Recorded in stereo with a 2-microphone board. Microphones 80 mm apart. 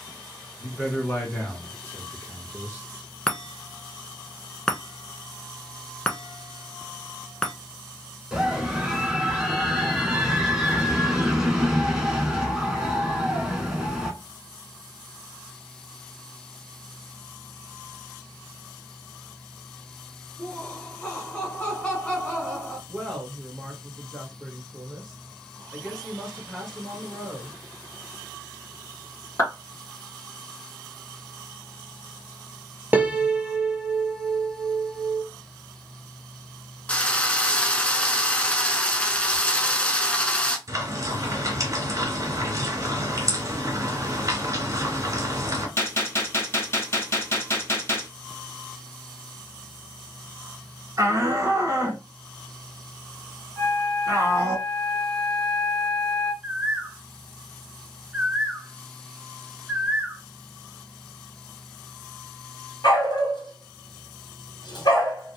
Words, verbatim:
You better lie down, said the Countess. Well, he remarked with exasperating coolness, I guess you must have passed him on the road. Ah! Oh.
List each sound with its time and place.
0.6 s a man speaking: 10° left (ahead or behind), 1.6 m; by 2.8 s 35° left (ahead or behind), 1.8 m
3.3 s a chime: 10° left (ahead or behind), 0.6 m
8.3 s a scream: 10° right (ahead or behind), 1.1 m
20.4 s laughter: 15° left (ahead or behind), 1.1 m
22.9 s a woman speaking: centre (ahead or behind), 2.5 m
29.4 s a clap: 35° left (ahead or behind), 2 m
32.9 s a piano: 20° right (ahead or behind), 0.6 m
36.9 s a drill: 15° left (ahead or behind), 0.6 m
40.7 s frying: 40° right (ahead or behind), 2 m
45.8 s a gunshot: 30° left (ahead or behind), 1.7 m
51.0 s a shout: 35° right (ahead or behind), 1.3 m
53.6 s a flute: 15° left (ahead or behind), 1.1 m
56.4 s a bird: 15° right (ahead or behind), 0.7 m
62.8 s a dog barking: 65° left (ahead or behind), 1.6 m